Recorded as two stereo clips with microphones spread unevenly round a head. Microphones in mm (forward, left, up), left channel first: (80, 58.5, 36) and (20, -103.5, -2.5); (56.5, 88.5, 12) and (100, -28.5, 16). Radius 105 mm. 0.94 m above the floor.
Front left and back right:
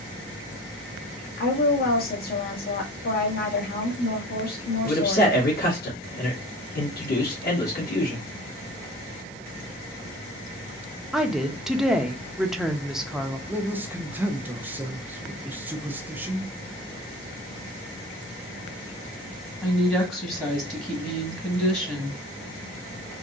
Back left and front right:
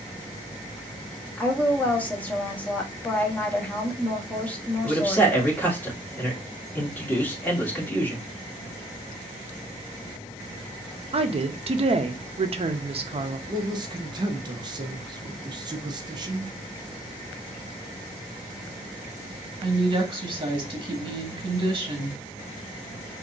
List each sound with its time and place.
1.4 s a woman speaking: 35° left, 1.3 m
4.8 s a man speaking: 35° left, 2.0 m
11.1 s a woman speaking: 25° right, 0.7 m
13.5 s a man speaking: 70° right, 0.7 m
19.6 s a woman speaking: 10° right, 1.2 m